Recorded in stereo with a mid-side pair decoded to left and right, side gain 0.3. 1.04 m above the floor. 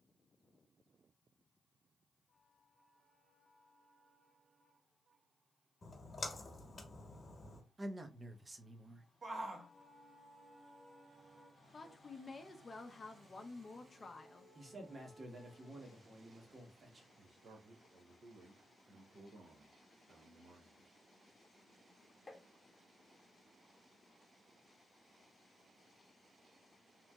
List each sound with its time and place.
5.8 s a splash: 50° left, 1.1 m
7.8 s a man speaking: 30° right, 0.7 m
9.2 s a shout: 45° right, 1.0 m
11.7 s a woman speaking: 45° left, 0.5 m
14.6 s a man speaking: 45° right, 1.3 m
17.2 s a man speaking: 70° right, 0.8 m
22.3 s tapping: 35° left, 0.7 m